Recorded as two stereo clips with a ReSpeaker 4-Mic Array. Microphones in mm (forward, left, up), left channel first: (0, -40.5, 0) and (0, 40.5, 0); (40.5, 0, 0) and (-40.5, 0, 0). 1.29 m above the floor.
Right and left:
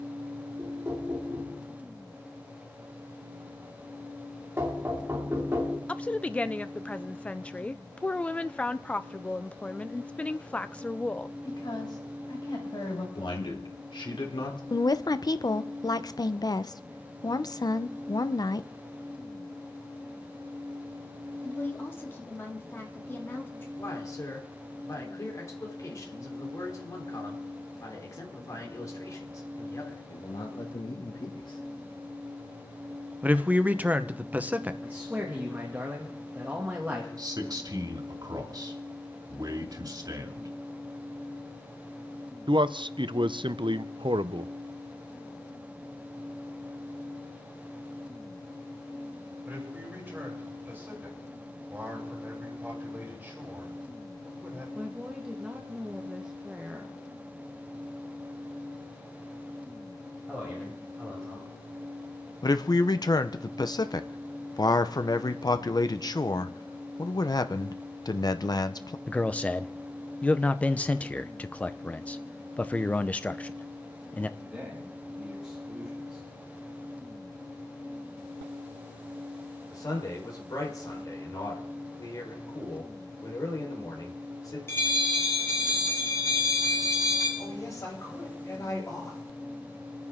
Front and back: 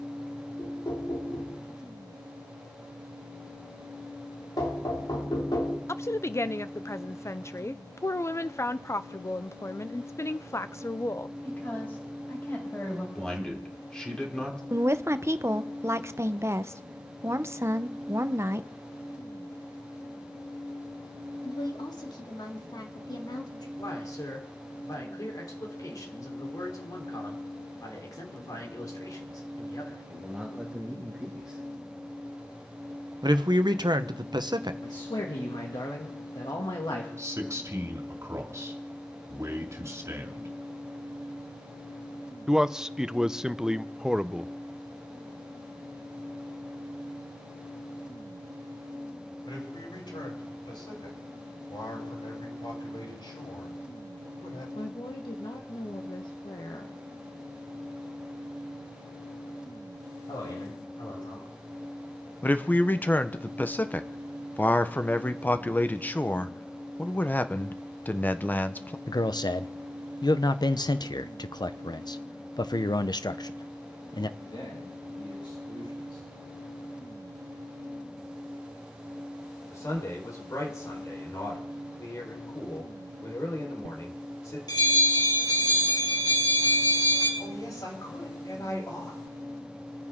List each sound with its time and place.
0.6 s knocking: 30° left, 2.5 m
5.9 s a woman speaking: 25° right, 0.6 m
11.4 s a woman speaking: 65° right, 6 m
13.2 s a man speaking: 80° right, 3.5 m
14.7 s a woman speaking: 125° right, 0.7 m
21.4 s a woman speaking: 30° right, 3 m
23.8 s a man speaking: 40° right, 4 m
30.1 s a man speaking: 100° right, 2 m
33.2 s a man speaking: 160° left, 1.0 m
34.8 s a man speaking: 20° left, 2.5 m
37.2 s a man speaking: 125° left, 2.5 m
42.5 s a man speaking: 95° left, 0.6 m
49.4 s a man speaking: 20° left, 7.5 m
54.8 s a woman speaking: 15° left, 1.3 m
60.3 s a man speaking: straight ahead, 7 m
62.4 s a man speaking: 65° right, 0.9 m
69.1 s a man speaking: 20° right, 0.8 m
74.4 s a man speaking: 10° left, 8 m
79.7 s a man speaking: 50° right, 4.5 m
84.7 s a bell: 30° right, 7 m
87.4 s a woman speaking: 40° right, 8.5 m